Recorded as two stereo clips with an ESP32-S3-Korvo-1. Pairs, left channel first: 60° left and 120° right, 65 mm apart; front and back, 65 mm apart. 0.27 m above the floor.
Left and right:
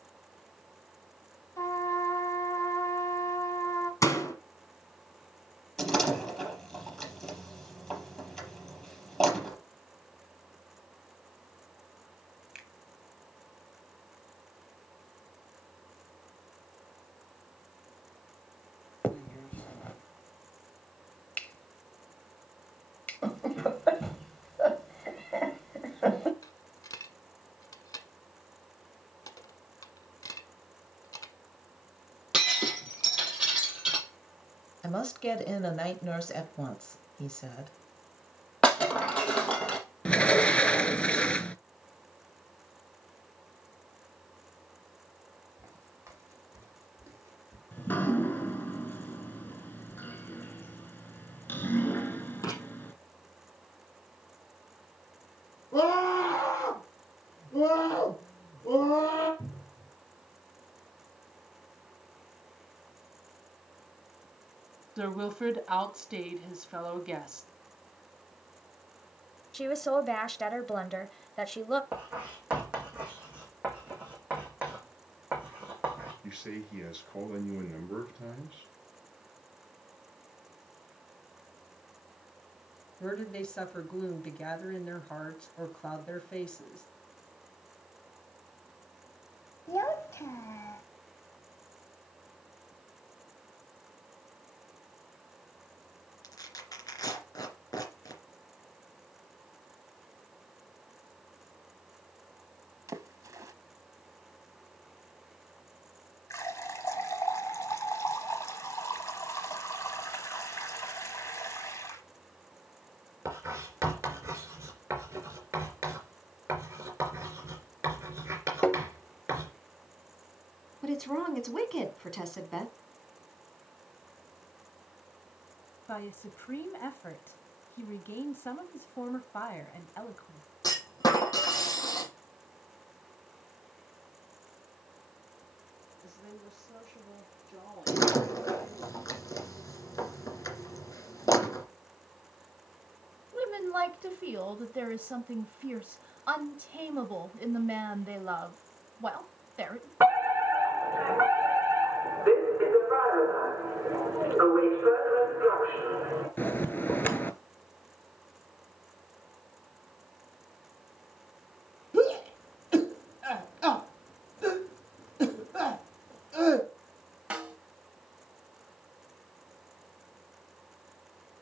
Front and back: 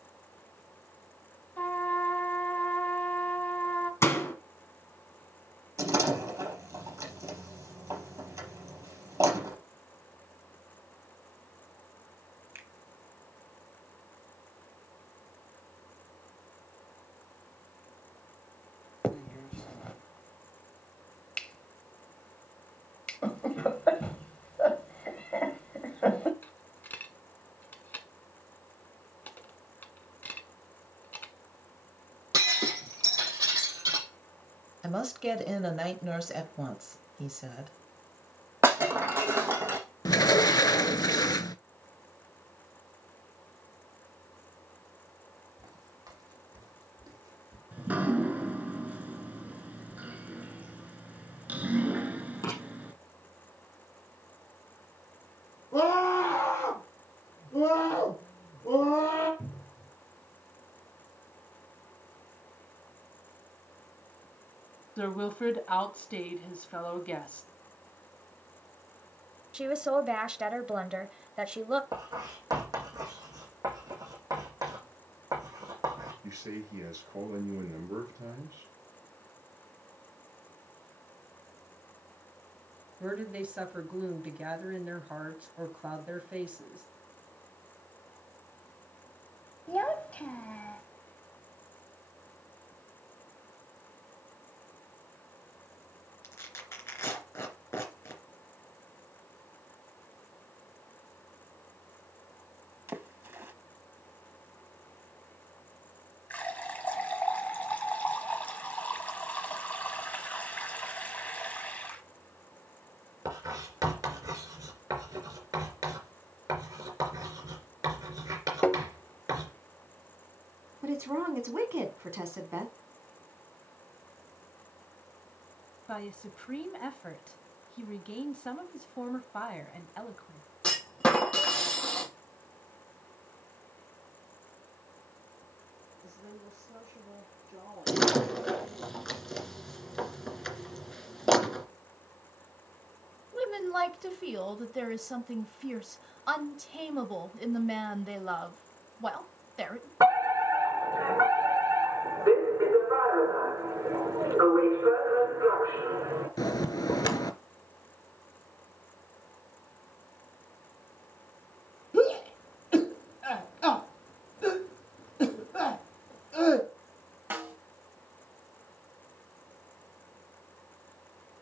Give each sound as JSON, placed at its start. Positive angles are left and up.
{"t": 1.6, "sound": "a trumpet", "azimuth_deg": 55, "distance_m": 1.2}
{"t": 4.0, "sound": "a door slam", "azimuth_deg": 40, "distance_m": 1.9}
{"t": 5.8, "sound": "a door slam", "azimuth_deg": 140, "distance_m": 4.5}
{"t": 12.6, "sound": "a finger snap", "azimuth_deg": 160, "distance_m": 1.8}
{"t": 19.0, "sound": "a finger snap", "azimuth_deg": 45, "distance_m": 0.7}
{"t": 23.2, "sound": "laughter", "azimuth_deg": -20, "distance_m": 0.9}
{"t": 26.4, "sound": "a dropped coin", "azimuth_deg": 60, "distance_m": 1.0}
{"t": 32.3, "sound": "breaking glass", "azimuth_deg": 160, "distance_m": 4.5}
{"t": 34.8, "sound": "a woman speaking", "azimuth_deg": 110, "distance_m": 1.5}
{"t": 38.6, "sound": "breaking glass", "azimuth_deg": 135, "distance_m": 3.5}
{"t": 40.0, "sound": "a sliding door", "azimuth_deg": -15, "distance_m": 0.5}
{"t": 45.6, "sound": "footsteps", "azimuth_deg": -165, "distance_m": 5.0}
{"t": 47.7, "sound": "dripping", "azimuth_deg": 115, "distance_m": 0.7}
{"t": 52.4, "sound": "writing", "azimuth_deg": 30, "distance_m": 4.0}
{"t": 55.7, "sound": "a scream", "azimuth_deg": 35, "distance_m": 3.5}
{"t": 59.4, "sound": "a cupboard door", "azimuth_deg": 60, "distance_m": 4.0}
{"t": 65.0, "sound": "a woman speaking", "azimuth_deg": -50, "distance_m": 1.4}
{"t": 69.5, "sound": "a woman speaking", "azimuth_deg": 135, "distance_m": 0.9}
{"t": 71.9, "sound": "writing", "azimuth_deg": 170, "distance_m": 5.0}
{"t": 76.2, "sound": "a man speaking", "azimuth_deg": 160, "distance_m": 4.5}
{"t": 83.0, "sound": "a woman speaking", "azimuth_deg": 125, "distance_m": 1.6}
{"t": 89.7, "sound": "a child speaking", "azimuth_deg": 55, "distance_m": 0.7}
{"t": 96.2, "sound": "tearing paper", "azimuth_deg": 45, "distance_m": 3.0}
{"t": 102.9, "sound": "a splash", "azimuth_deg": -135, "distance_m": 0.7}
{"t": 106.3, "sound": "a running tap", "azimuth_deg": 55, "distance_m": 1.2}
{"t": 113.2, "sound": "writing", "azimuth_deg": -165, "distance_m": 3.5}
{"t": 118.6, "sound": "tapping", "azimuth_deg": 25, "distance_m": 0.5}
{"t": 120.8, "sound": "a woman speaking", "azimuth_deg": 140, "distance_m": 2.5}
{"t": 125.9, "sound": "a woman speaking", "azimuth_deg": 55, "distance_m": 1.1}
{"t": 130.6, "sound": "a clunk", "azimuth_deg": 75, "distance_m": 2.5}
{"t": 136.0, "sound": "a woman speaking", "azimuth_deg": 150, "distance_m": 5.0}
{"t": 137.9, "sound": "a door slam", "azimuth_deg": 85, "distance_m": 2.0}
{"t": 143.3, "sound": "a woman speaking", "azimuth_deg": -95, "distance_m": 1.0}
{"t": 150.0, "sound": "a fire alarm", "azimuth_deg": -170, "distance_m": 4.5}
{"t": 156.4, "sound": "a bell", "azimuth_deg": 0, "distance_m": 0.8}
{"t": 161.9, "sound": "a shout", "azimuth_deg": -45, "distance_m": 1.3}
{"t": 167.3, "sound": "a snare drum", "azimuth_deg": -175, "distance_m": 1.3}